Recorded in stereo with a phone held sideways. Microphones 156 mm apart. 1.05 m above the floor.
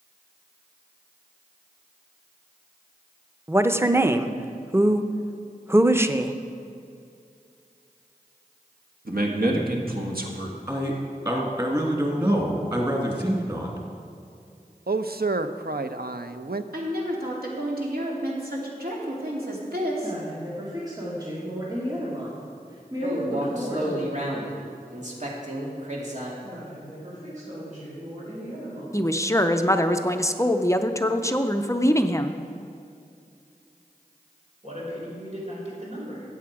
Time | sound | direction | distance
3.5 | a woman speaking | 15° right (ahead or behind) | 0.6 m
9.1 | a man speaking | 75° right (ahead or behind) | 1.7 m
10.7 | a man speaking | 25° right (ahead or behind) | 2 m
14.9 | a man speaking | 80° right | 0.6 m
16.7 | a woman speaking | 80° right | 2.5 m
20.0 | a woman speaking | 25° right (ahead or behind) | 2 m
23.0 | a man speaking | 50° right (ahead or behind) | 2.5 m
26.4 | a woman speaking | 55° right (ahead or behind) | 5 m
28.9 | a woman speaking | 20° left (ahead or behind) | 0.5 m
34.6 | a man speaking | 45° right (ahead or behind) | 3.5 m